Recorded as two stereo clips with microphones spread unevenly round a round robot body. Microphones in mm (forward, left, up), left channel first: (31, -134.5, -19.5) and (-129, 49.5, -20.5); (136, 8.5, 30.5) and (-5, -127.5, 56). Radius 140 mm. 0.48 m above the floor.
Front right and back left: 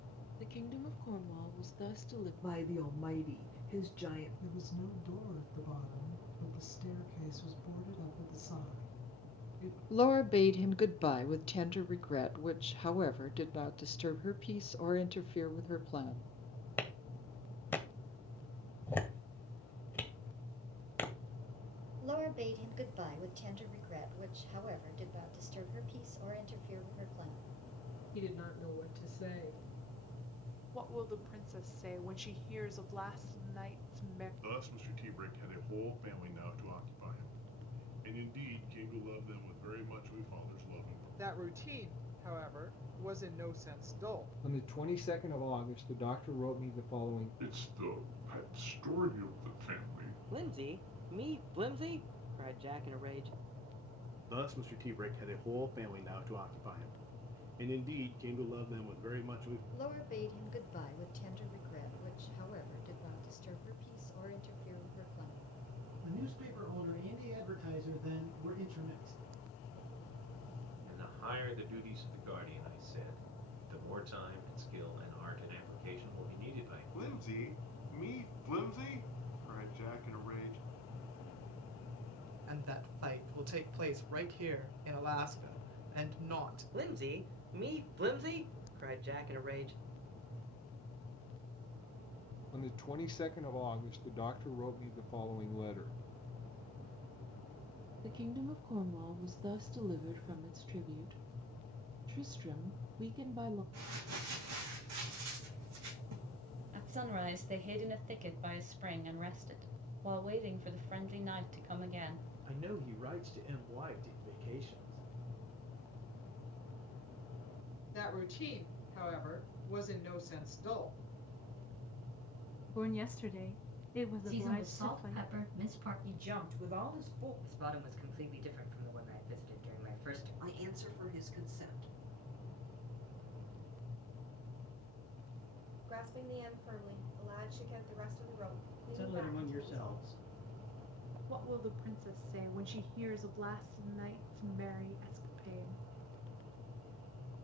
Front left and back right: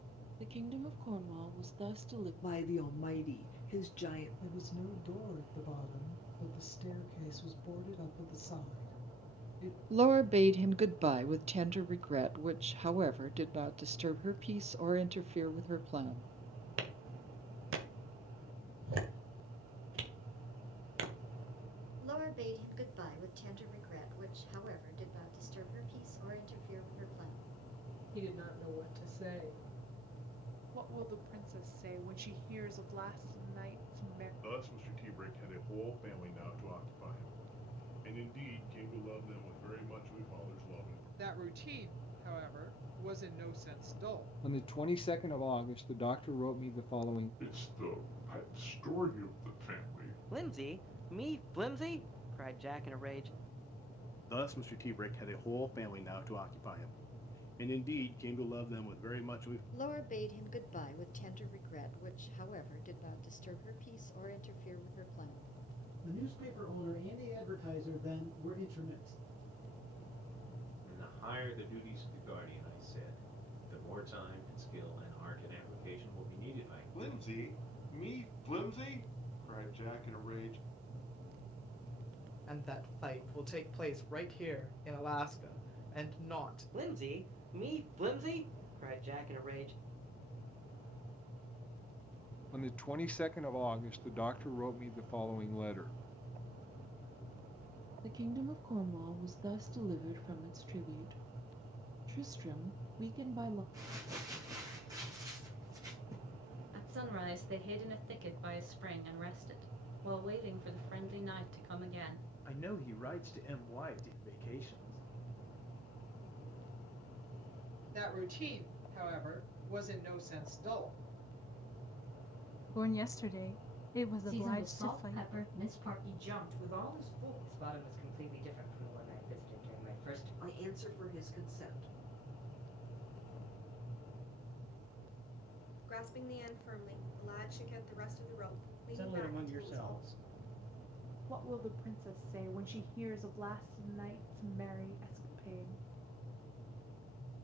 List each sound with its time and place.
0.4 s a woman speaking: 80° right, 1.1 m
2.4 s a woman speaking: 30° left, 1.2 m
4.4 s a woman speaking: 15° right, 3.5 m
9.9 s a woman speaking: 95° right, 0.7 m
16.8 s a clap: 130° right, 1.8 m
22.0 s a woman speaking: 170° right, 2 m
28.1 s a woman speaking: 65° right, 3.5 m
30.7 s a woman speaking: 140° right, 1.3 m
34.4 s a man speaking: 130° left, 1.8 m
41.2 s a woman speaking: 155° right, 1.1 m
44.4 s a man speaking: 10° left, 0.8 m
47.4 s a man speaking: 135° left, 5 m
50.3 s a man speaking: 115° left, 0.7 m
54.3 s a man speaking: 70° left, 1.0 m
59.7 s a woman speaking: 10° left, 1.2 m
66.0 s a man speaking: 155° left, 4.5 m
70.9 s a man speaking: 145° left, 4.5 m
76.9 s a man speaking: 15° right, 4 m
82.5 s a woman speaking: 125° left, 1.5 m
86.7 s a man speaking: 165° left, 1.9 m
92.5 s a man speaking: 5° right, 0.7 m
98.0 s a woman speaking: 165° left, 0.8 m
103.7 s crumpling: 150° left, 6 m
106.7 s a woman speaking: 170° right, 2.5 m
112.5 s a man speaking: 95° left, 1.1 m
117.9 s a woman speaking: 85° right, 3.5 m
122.8 s a woman speaking: 25° left, 0.7 m
124.2 s a woman speaking: 150° left, 6 m
126.0 s a woman speaking: 175° right, 2 m
127.4 s a man speaking: 155° left, 5 m
130.4 s a woman speaking: 135° left, 6.5 m
135.9 s a woman speaking: 60° left, 2 m
138.9 s a man speaking: 90° right, 3 m
141.3 s a woman speaking: 140° left, 0.9 m